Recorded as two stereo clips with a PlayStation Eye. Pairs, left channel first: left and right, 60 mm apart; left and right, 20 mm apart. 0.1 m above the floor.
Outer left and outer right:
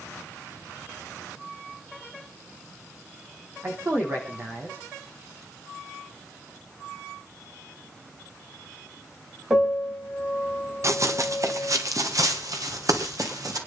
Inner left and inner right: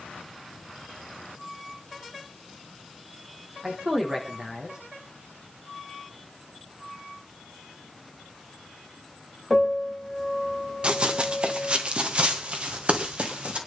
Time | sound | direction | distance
3.6 | a man speaking | 35° right (ahead or behind) | 4.5 m
9.5 | a piano | 20° right (ahead or behind) | 6 m
10.8 | running footsteps | 55° right (ahead or behind) | 2 m